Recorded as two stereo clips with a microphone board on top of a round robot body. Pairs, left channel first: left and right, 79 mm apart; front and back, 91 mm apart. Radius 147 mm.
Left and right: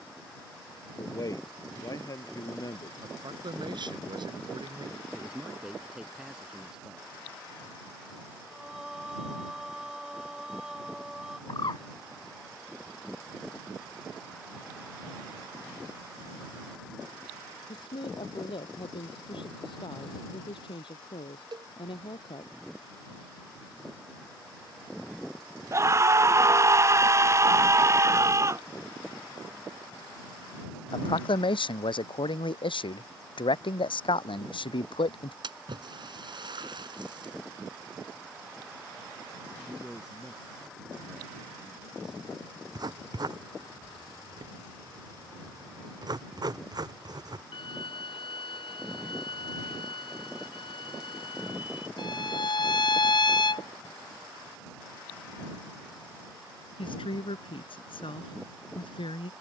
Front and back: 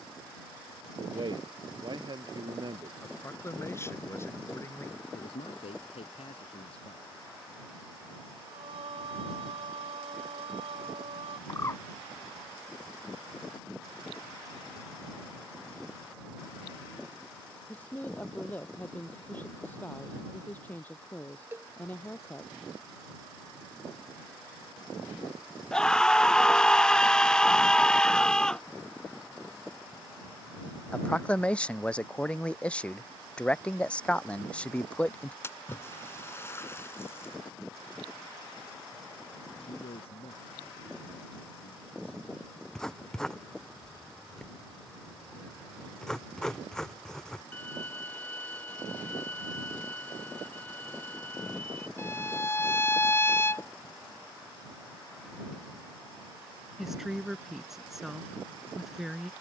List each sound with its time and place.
1.0 s a man speaking: 140° left; by 2.9 s 135° left
3.0 s a man speaking: 65° right
5.1 s a man speaking: 10° right
8.5 s singing: 175° right
11.5 s a bird: 60° left
17.7 s a woman speaking: 70° left
21.5 s a cowbell: 115° right
25.7 s a scream: 80° right
30.9 s a man speaking: 80° left
35.4 s a splash: 65° right
39.6 s a man speaking: 10° right
42.8 s writing: 85° right
47.5 s a violin: 75° left
52.0 s a violin: 65° left
56.8 s a woman speaking: 90° left